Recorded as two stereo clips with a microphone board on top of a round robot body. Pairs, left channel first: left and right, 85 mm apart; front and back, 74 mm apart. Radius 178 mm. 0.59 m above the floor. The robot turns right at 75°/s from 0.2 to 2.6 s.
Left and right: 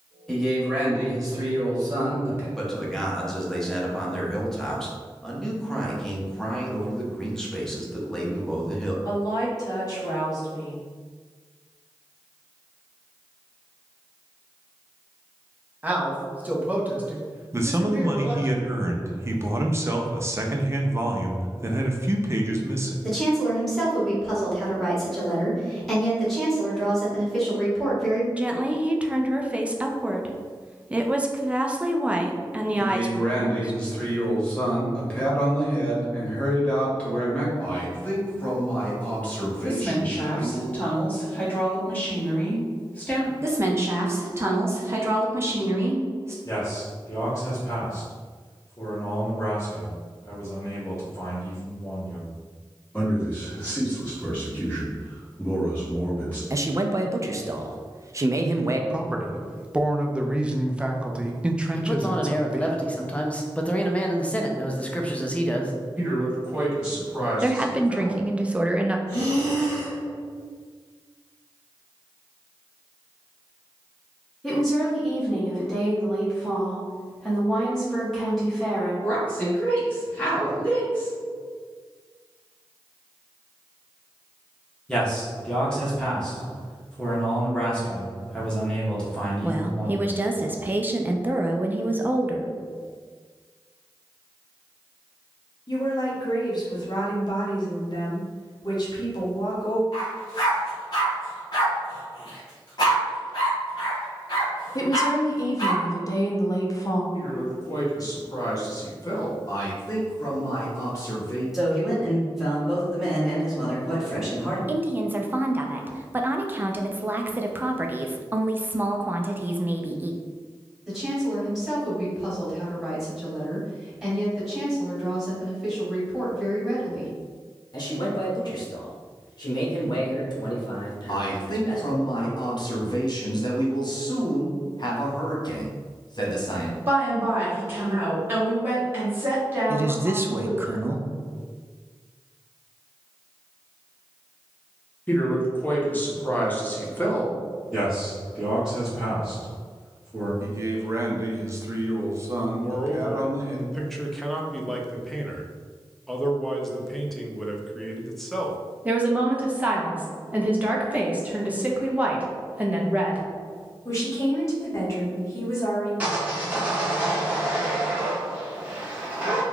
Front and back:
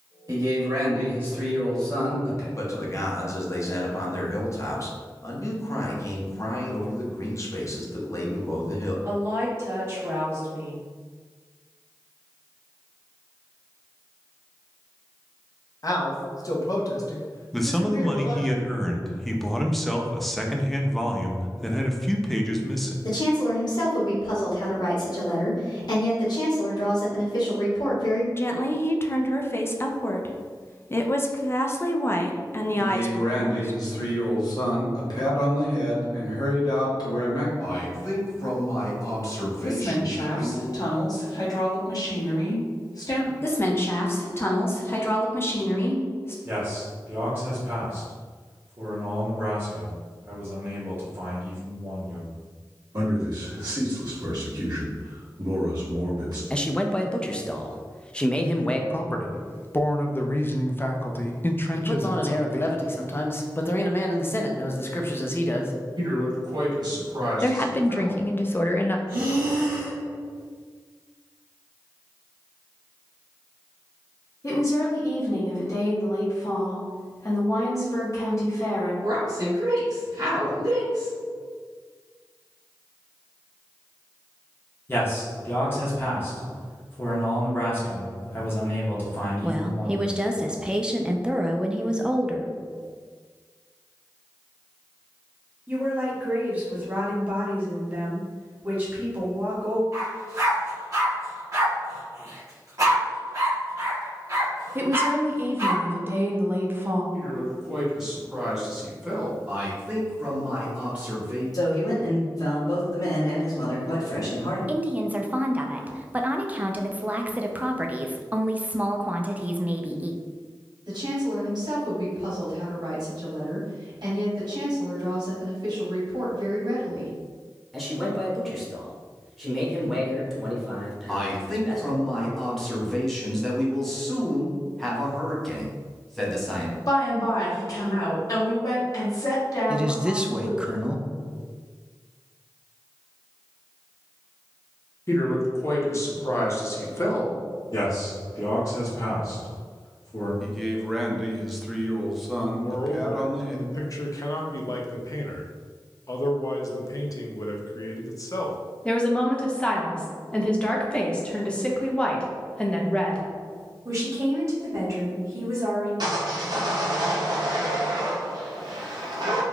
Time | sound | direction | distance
0.3 | a man speaking | 170° left | 1.8 m
2.6 | a man speaking | 5° left | 1.0 m
9.1 | a woman speaking | 130° left | 1.8 m
15.8 | a man speaking | 25° right | 1.0 m
17.5 | a man speaking | 85° right | 0.7 m
23.0 | a woman speaking | 5° left | 1.5 m
28.4 | a woman speaking | 25° right | 0.6 m
32.8 | a man speaking | 15° left | 1.4 m
37.6 | a man speaking | 20° left | 1.6 m
39.6 | a woman speaking | 20° left | 1.5 m
43.4 | a woman speaking | 45° right | 1.0 m
46.5 | a man speaking | 125° left | 1.4 m
52.9 | a man speaking | 160° left | 1.5 m
56.5 | a man speaking | 70° right | 0.6 m
58.9 | a man speaking | 25° right | 0.6 m
61.7 | a man speaking | 25° left | 0.7 m
66.0 | a man speaking | 170° right | 1.8 m
67.4 | a woman speaking | 30° right | 0.6 m
69.1 | breathing | 150° left | 1.3 m
74.4 | a woman speaking | 5° left | 1.1 m
79.0 | a woman speaking | 155° left | 2.0 m
84.9 | a man speaking | 20° left | 1.3 m
89.4 | a woman speaking | 120° right | 0.6 m
95.7 | a woman speaking | 115° left | 1.4 m
99.9 | a dog barking | 130° left | 1.2 m
104.8 | a woman speaking | 125° left | 0.8 m
107.1 | a man speaking | 100° left | 1.5 m
109.5 | a man speaking | 115° left | 1.1 m
111.5 | a man speaking | 5° right | 1.4 m
114.7 | a woman speaking | 130° right | 0.6 m
120.8 | a woman speaking | 175° right | 1.9 m
127.7 | a man speaking | 90° left | 1.0 m
131.1 | a man speaking | 85° left | 1.2 m
136.9 | a woman speaking | 30° right | 1.5 m
139.7 | a man speaking | 115° right | 0.6 m
145.1 | a man speaking | 30° left | 1.1 m
147.7 | a man speaking | 10° right | 1.4 m
150.4 | a man speaking | 95° right | 0.9 m
152.6 | a man speaking | 5° left | 0.7 m
158.8 | a woman speaking | 50° right | 0.9 m
163.8 | a woman speaking | 140° left | 1.4 m
166.0 | sawing | 160° right | 1.1 m